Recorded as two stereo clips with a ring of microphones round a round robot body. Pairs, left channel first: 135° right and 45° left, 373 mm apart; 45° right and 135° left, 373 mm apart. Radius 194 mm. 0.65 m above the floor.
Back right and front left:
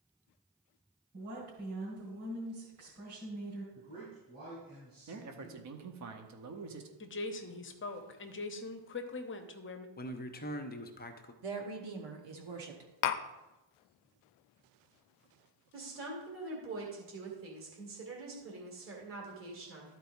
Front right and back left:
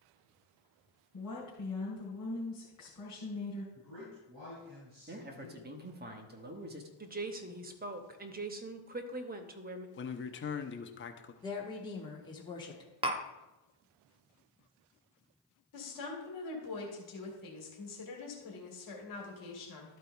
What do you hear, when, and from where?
1.1 s a woman speaking: 5° right, 3 m
3.8 s a man speaking: 110° left, 4.5 m
5.1 s a man speaking: 75° left, 1.1 m
7.0 s a woman speaking: 175° right, 0.8 m
10.0 s a man speaking: 85° right, 0.8 m
11.4 s a woman speaking: 35° left, 1.3 m
13.0 s tapping: 150° right, 0.6 m
15.7 s a woman speaking: 10° right, 2 m